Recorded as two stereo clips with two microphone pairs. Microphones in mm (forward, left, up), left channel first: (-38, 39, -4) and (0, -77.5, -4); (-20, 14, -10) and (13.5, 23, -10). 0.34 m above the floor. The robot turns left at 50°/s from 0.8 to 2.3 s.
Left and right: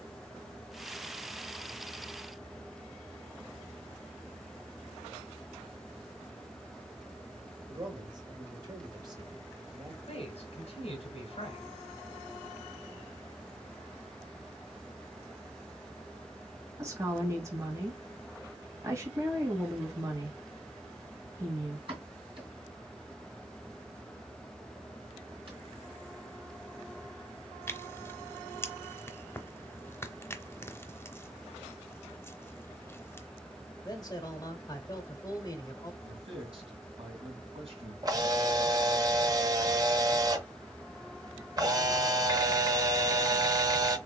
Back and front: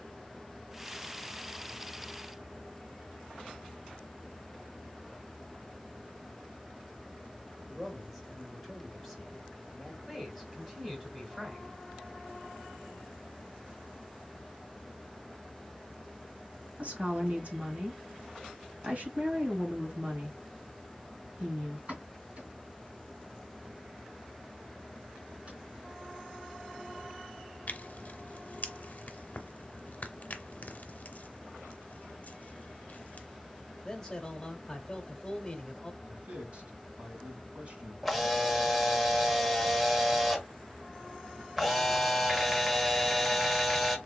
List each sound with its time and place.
7.7 s a man speaking: 70° right, 1.8 m
10.1 s a man speaking: 90° left, 2.0 m
16.8 s a woman speaking: 15° right, 2 m
21.9 s a pop: 30° right, 3 m
27.7 s tearing paper: 175° left, 0.7 m
33.8 s a man speaking: 125° left, 1.1 m
36.0 s a man speaking: 35° right, 2.5 m
38.0 s a camera shutter: 75° right, 0.7 m